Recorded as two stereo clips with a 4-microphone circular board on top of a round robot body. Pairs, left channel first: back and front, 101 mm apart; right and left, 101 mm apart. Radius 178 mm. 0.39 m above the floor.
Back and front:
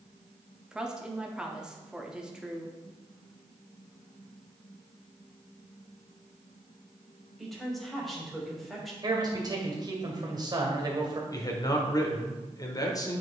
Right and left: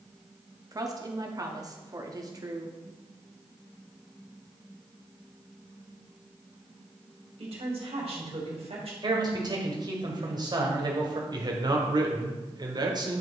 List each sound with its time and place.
0.7 s a woman speaking: 75° left, 1.5 m
7.4 s a woman speaking: 90° left, 3 m
9.0 s a man speaking: 45° left, 2 m
11.3 s a man speaking: 130° left, 1.7 m